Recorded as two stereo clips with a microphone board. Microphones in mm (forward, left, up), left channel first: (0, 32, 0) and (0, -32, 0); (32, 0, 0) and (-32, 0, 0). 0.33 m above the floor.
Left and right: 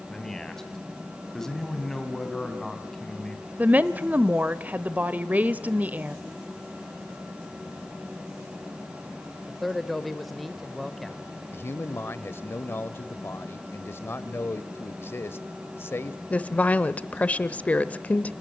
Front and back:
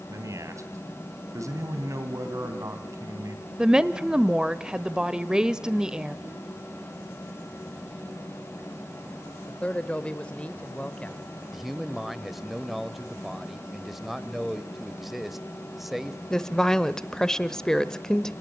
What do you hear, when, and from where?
0.1 s a man speaking: 170° left, 3 m
3.6 s a woman speaking: 115° right, 1.0 m
9.5 s a man speaking: straight ahead, 1.0 m
11.5 s a man speaking: 95° left, 1.2 m
16.3 s a woman speaking: 70° left, 0.9 m